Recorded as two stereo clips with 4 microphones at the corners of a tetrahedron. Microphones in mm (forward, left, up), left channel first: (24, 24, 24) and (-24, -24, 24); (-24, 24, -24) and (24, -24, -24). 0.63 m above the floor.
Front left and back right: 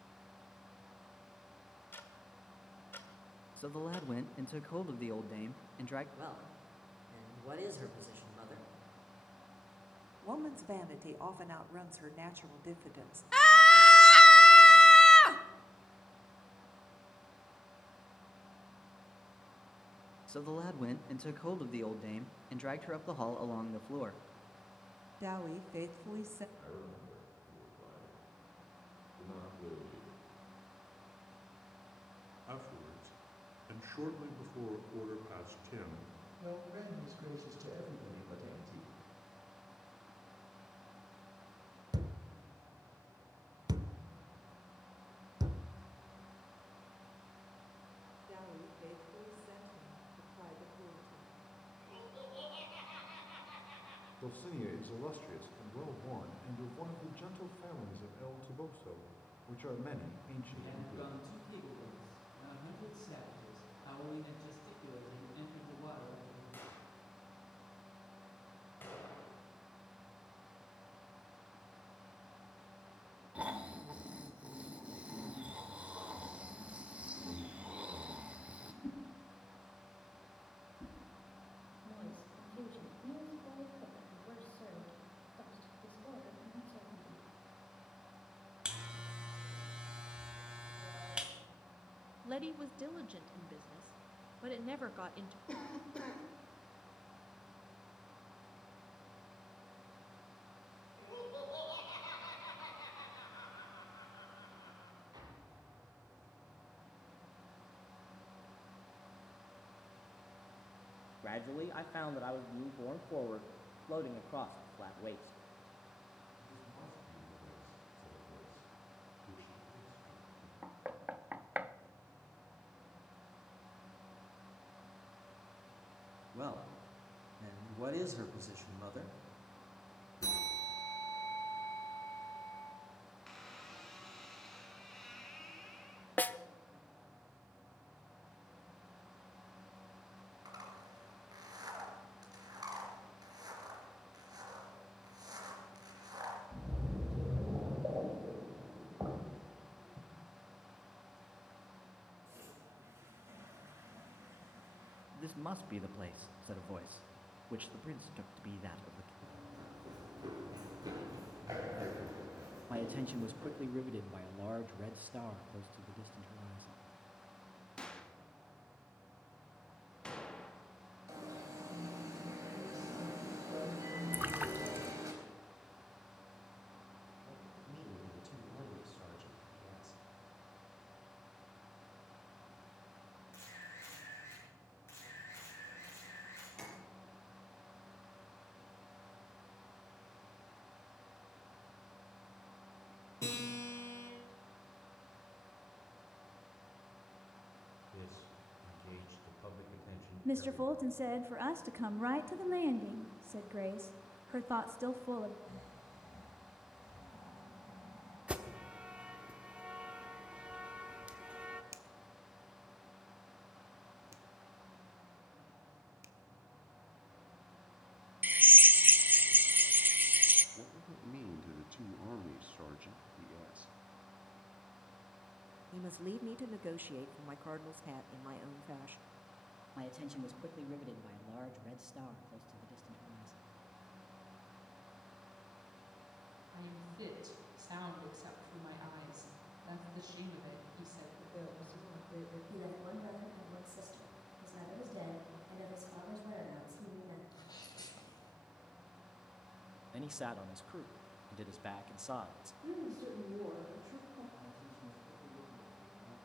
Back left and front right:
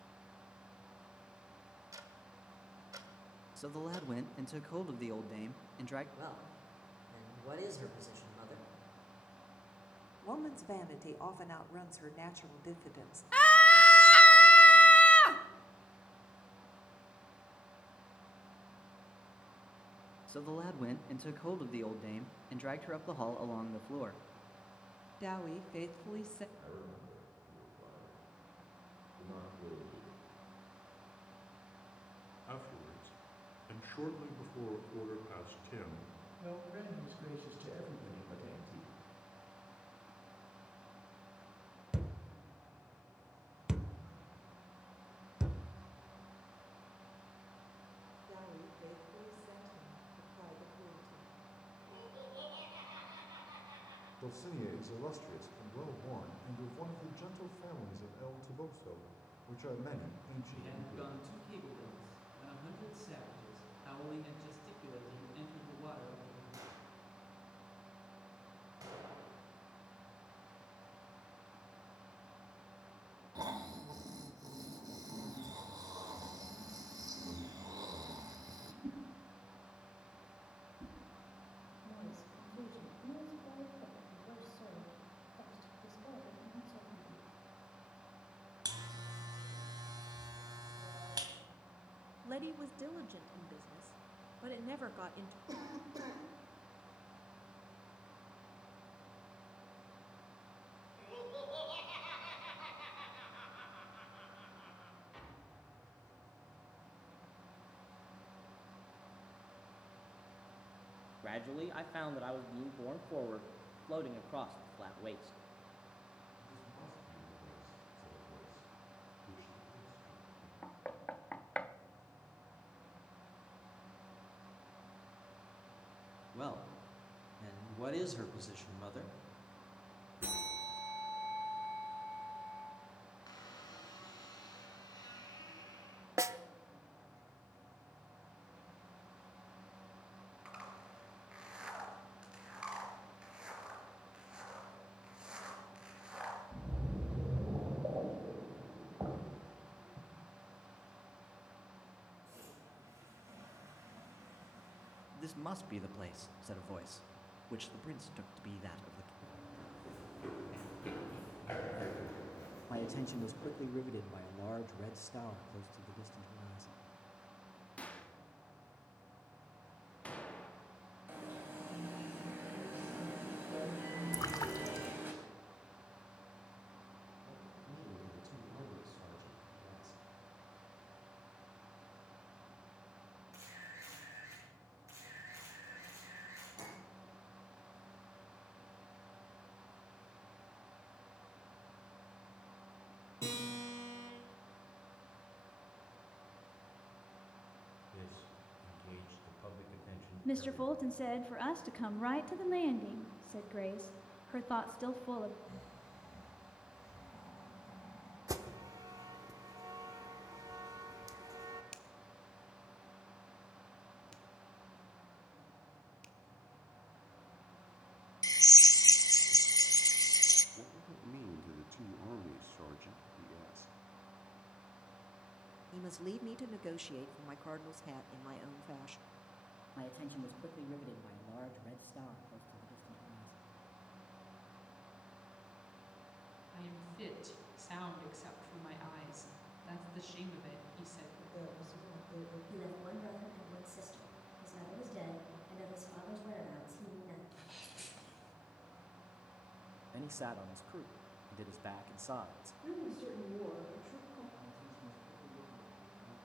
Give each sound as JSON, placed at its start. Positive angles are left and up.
{"t": 1.9, "sound": "ticking", "azimuth_deg": -10, "distance_m": 1.4}
{"t": 3.6, "sound": "a man speaking", "azimuth_deg": 50, "distance_m": 0.5}
{"t": 6.2, "sound": "a man speaking", "azimuth_deg": -80, "distance_m": 2.5}
{"t": 10.2, "sound": "a woman speaking", "azimuth_deg": 175, "distance_m": 1.2}
{"t": 13.3, "sound": "a scream", "azimuth_deg": 110, "distance_m": 0.6}
{"t": 20.3, "sound": "a man speaking", "azimuth_deg": 100, "distance_m": 0.7}
{"t": 25.2, "sound": "a woman speaking", "azimuth_deg": -155, "distance_m": 0.9}
{"t": 26.6, "sound": "a man speaking", "azimuth_deg": -25, "distance_m": 2.5}
{"t": 32.5, "sound": "a man speaking", "azimuth_deg": -175, "distance_m": 2.0}
{"t": 36.4, "sound": "a man speaking", "azimuth_deg": -105, "distance_m": 3.5}
{"t": 41.9, "sound": "a thud", "azimuth_deg": -125, "distance_m": 0.6}
{"t": 48.3, "sound": "a woman speaking", "azimuth_deg": -75, "distance_m": 1.8}
{"t": 51.8, "sound": "laughter", "azimuth_deg": -40, "distance_m": 7.0}
{"t": 54.2, "sound": "a man speaking", "azimuth_deg": 105, "distance_m": 2.0}
{"t": 60.5, "sound": "a man speaking", "azimuth_deg": 40, "distance_m": 6.5}
{"t": 66.5, "sound": "a gunshot", "azimuth_deg": -15, "distance_m": 3.0}
{"t": 73.3, "sound": "snoring", "azimuth_deg": -65, "distance_m": 1.6}
{"t": 78.8, "sound": "a whoosh", "azimuth_deg": -15, "distance_m": 3.0}
{"t": 81.8, "sound": "a woman speaking", "azimuth_deg": 115, "distance_m": 3.5}
{"t": 88.7, "sound": "a buzzer", "azimuth_deg": -60, "distance_m": 1.8}
{"t": 92.2, "sound": "a woman speaking", "azimuth_deg": -70, "distance_m": 0.8}
{"t": 95.5, "sound": "a cough", "azimuth_deg": -30, "distance_m": 2.5}
{"t": 101.0, "sound": "laughter", "azimuth_deg": 55, "distance_m": 3.0}
{"t": 105.1, "sound": "an explosion", "azimuth_deg": -130, "distance_m": 3.0}
{"t": 111.2, "sound": "a man speaking", "azimuth_deg": 40, "distance_m": 0.7}
{"t": 116.4, "sound": "a man speaking", "azimuth_deg": 95, "distance_m": 6.0}
{"t": 120.6, "sound": "knocking", "azimuth_deg": 180, "distance_m": 0.5}
{"t": 126.3, "sound": "a man speaking", "azimuth_deg": -145, "distance_m": 1.3}
{"t": 130.2, "sound": "a bell", "azimuth_deg": 10, "distance_m": 6.0}
{"t": 133.3, "sound": "a squeak", "azimuth_deg": 130, "distance_m": 2.5}
{"t": 136.2, "sound": "a snare drum", "azimuth_deg": -15, "distance_m": 0.5}
{"t": 140.4, "sound": "a zipper", "azimuth_deg": -120, "distance_m": 3.0}
{"t": 146.5, "sound": "a splash", "azimuth_deg": -85, "distance_m": 4.0}
{"t": 152.2, "sound": "a toilet flushing", "azimuth_deg": -85, "distance_m": 6.5}
{"t": 155.1, "sound": "a man speaking", "azimuth_deg": -140, "distance_m": 0.9}
{"t": 159.2, "sound": "running footsteps", "azimuth_deg": -110, "distance_m": 2.5}
{"t": 162.7, "sound": "a man speaking", "azimuth_deg": 165, "distance_m": 1.0}
{"t": 167.8, "sound": "a gunshot", "azimuth_deg": 105, "distance_m": 1.1}
{"t": 171.1, "sound": "an alarm", "azimuth_deg": -105, "distance_m": 4.0}
{"t": 174.1, "sound": "a splash", "azimuth_deg": 165, "distance_m": 0.8}
{"t": 177.2, "sound": "a man speaking", "azimuth_deg": -50, "distance_m": 3.5}
{"t": 183.3, "sound": "a camera shutter", "azimuth_deg": -5, "distance_m": 9.0}
{"t": 186.6, "sound": "tapping", "azimuth_deg": -35, "distance_m": 6.5}
{"t": 193.2, "sound": "a guitar", "azimuth_deg": 90, "distance_m": 7.5}
{"t": 197.9, "sound": "a man speaking", "azimuth_deg": 85, "distance_m": 2.0}
{"t": 200.2, "sound": "a woman speaking", "azimuth_deg": -165, "distance_m": 0.9}
{"t": 205.5, "sound": "snoring", "azimuth_deg": 95, "distance_m": 5.5}
{"t": 208.3, "sound": "an alarm", "azimuth_deg": -65, "distance_m": 1.1}
{"t": 211.7, "sound": "a finger snap", "azimuth_deg": -155, "distance_m": 0.9}
{"t": 218.2, "sound": "a drill", "azimuth_deg": 160, "distance_m": 0.6}
{"t": 220.6, "sound": "a man speaking", "azimuth_deg": -75, "distance_m": 0.9}
{"t": 225.7, "sound": "a woman speaking", "azimuth_deg": -125, "distance_m": 0.5}
{"t": 229.8, "sound": "a man speaking", "azimuth_deg": 150, "distance_m": 1.2}
{"t": 236.5, "sound": "a woman speaking", "azimuth_deg": -135, "distance_m": 4.0}
{"t": 241.2, "sound": "a woman speaking", "azimuth_deg": 110, "distance_m": 3.0}
{"t": 242.5, "sound": "a woman speaking", "azimuth_deg": -125, "distance_m": 5.0}
{"t": 247.3, "sound": "a sneeze", "azimuth_deg": 45, "distance_m": 3.5}
{"t": 249.9, "sound": "a man speaking", "azimuth_deg": -60, "distance_m": 0.7}
{"t": 252.6, "sound": "a woman speaking", "azimuth_deg": -125, "distance_m": 2.5}
{"t": 254.3, "sound": "a man speaking", "azimuth_deg": -15, "distance_m": 8.5}